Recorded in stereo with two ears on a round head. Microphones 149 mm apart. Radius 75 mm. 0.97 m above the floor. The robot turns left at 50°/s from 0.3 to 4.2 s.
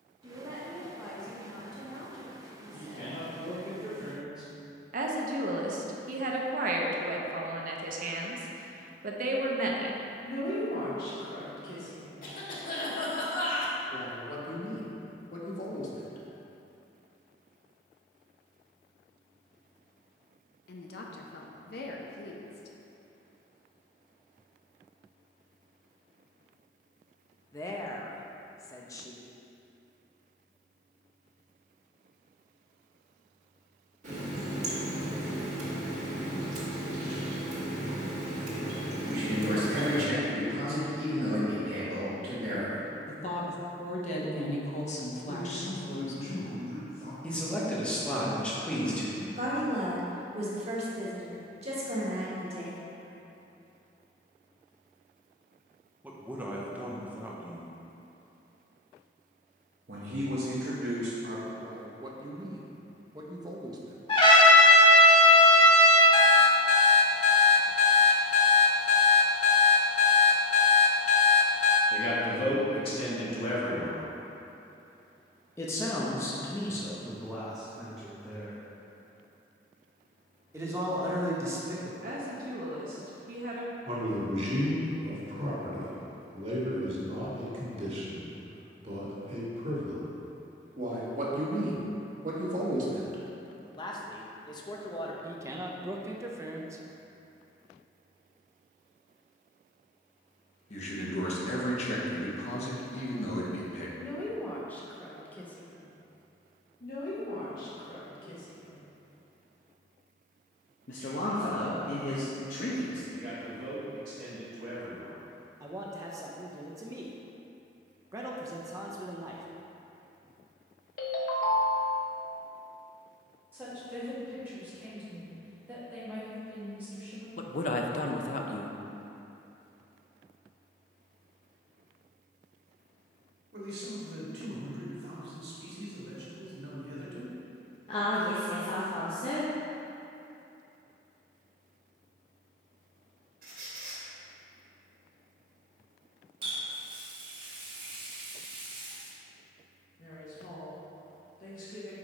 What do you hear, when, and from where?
0.2 s a woman speaking: 140° right, 1.8 m; by 3.2 s 75° left, 1.8 m
2.7 s a man speaking: 70° left, 1.0 m; by 4.5 s 5° right, 1.0 m
4.9 s a woman speaking: 55° right (ahead or behind), 0.7 m
10.2 s a woman speaking: 65° left (ahead or behind), 1.6 m
12.2 s a cough: 60° left (ahead or behind), 1.8 m
13.9 s a man speaking: 50° left (ahead or behind), 1.3 m
20.7 s a woman speaking: 70° left (ahead or behind), 0.5 m
27.5 s a woman speaking: 20° left (ahead or behind), 0.6 m
34.0 s a running tap: 50° right (ahead or behind), 1.4 m
39.0 s a man speaking: 60° right (ahead or behind), 1.7 m
43.1 s a woman speaking: 45° left (ahead or behind), 1.0 m
45.3 s a man speaking: 45° left (ahead or behind), 1.5 m
47.2 s a man speaking: 5° left (ahead or behind), 1.1 m
49.4 s a woman speaking: 45° right (ahead or behind), 1.5 m
56.0 s a man speaking: 10° right (ahead or behind), 0.7 m
59.9 s a man speaking: 70° right (ahead or behind), 0.8 m
61.6 s a man speaking: 25° right (ahead or behind), 0.7 m
64.1 s a trumpet: 35° left (ahead or behind), 1.2 m
66.1 s an alarm clock: 50° left (ahead or behind), 0.6 m
71.9 s a man speaking: 35° left (ahead or behind), 1.4 m
75.6 s a man speaking: 15° left (ahead or behind), 0.6 m
77.0 s a man speaking: 5° right (ahead or behind), 0.8 m
80.5 s a man speaking: 20° right (ahead or behind), 1.0 m
82.0 s a woman speaking: 60° right (ahead or behind), 0.9 m
83.8 s a man speaking: 45° right (ahead or behind), 1.8 m
90.8 s a man speaking: 55° right (ahead or behind), 1.2 m
93.8 s a man speaking: 25° left (ahead or behind), 0.7 m
95.2 s a man speaking: 20° right (ahead or behind), 0.6 m
100.7 s a man speaking: 45° left (ahead or behind), 1.1 m
104.0 s a woman speaking: 10° left (ahead or behind), 1.0 m
106.8 s a woman speaking: 60° left (ahead or behind), 1.8 m
110.9 s a man speaking: 50° left (ahead or behind), 0.7 m
113.1 s a man speaking: 50° right (ahead or behind), 1.2 m
115.6 s a man speaking: 20° right (ahead or behind), 0.5 m
121.0 s a ringtone: 65° left (ahead or behind), 0.9 m
123.5 s a woman speaking: 10° right (ahead or behind), 1.7 m
127.4 s a man speaking: 50° left (ahead or behind), 0.5 m
133.5 s a man speaking: 80° right, 1.5 m
137.9 s a woman speaking: 35° left (ahead or behind), 0.7 m
143.4 s a squeak: 55° right (ahead or behind), 1.8 m
146.4 s a running tap: 30° right (ahead or behind), 1.1 m
150.0 s a woman speaking: 55° left (ahead or behind), 1.4 m